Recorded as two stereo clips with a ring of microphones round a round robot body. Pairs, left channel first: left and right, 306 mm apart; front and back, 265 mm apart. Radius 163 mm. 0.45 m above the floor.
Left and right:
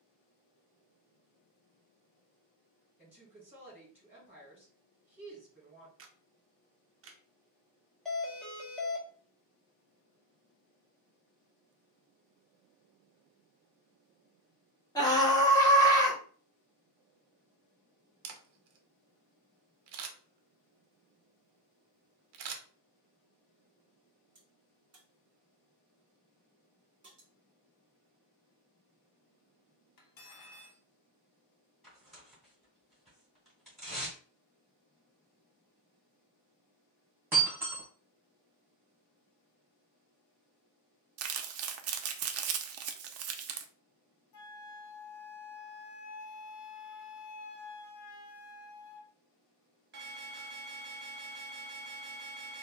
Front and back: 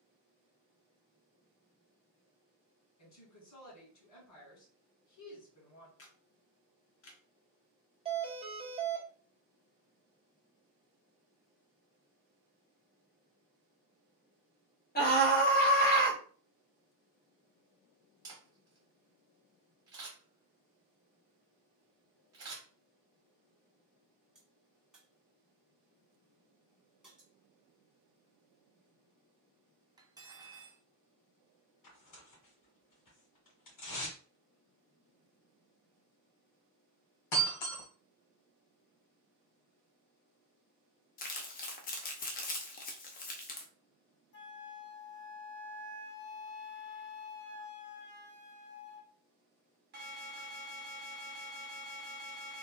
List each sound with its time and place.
3.0 s a woman speaking: 5° right, 2.5 m
6.0 s a camera shutter: 40° right, 0.7 m
8.1 s a doorbell: 175° left, 1.1 m
14.9 s a scream: 20° left, 1.6 m
18.2 s a camera shutter: 100° right, 0.7 m
24.4 s a crack: 95° right, 1.5 m
30.0 s cutlery clinking: 105° left, 1.2 m
31.8 s tearing paper: straight ahead, 2.5 m
37.3 s breaking glass: 5° right, 1.9 m
41.2 s crumpling: 55° right, 0.5 m
44.3 s a flute: 50° left, 0.7 m
49.9 s an alarm: 135° right, 1.2 m